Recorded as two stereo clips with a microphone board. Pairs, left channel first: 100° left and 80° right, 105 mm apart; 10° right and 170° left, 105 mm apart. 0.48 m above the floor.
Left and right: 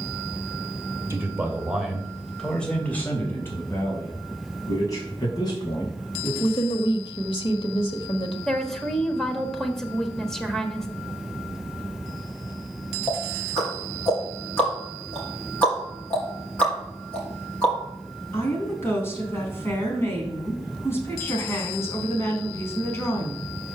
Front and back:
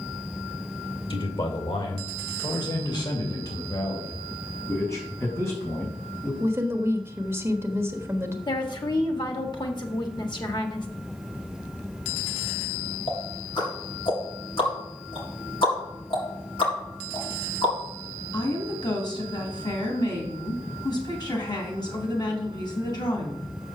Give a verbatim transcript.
defeated by the lion, Tarzan descended into the valley, which, at this point... Within the week, he received a visit from the... There are three vital points of weakness, Your Highness. I am the ghost of that fair maiden whose picture hangs over the mantelpiece in the drawing room.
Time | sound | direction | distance
1.1 | a man speaking | 20° right | 2 m
6.4 | a woman speaking | 110° left | 1.4 m
8.5 | a woman speaking | 15° left | 1.6 m
13.1 | ticking | 20° left | 6 m
18.3 | a woman speaking | 35° left | 3.5 m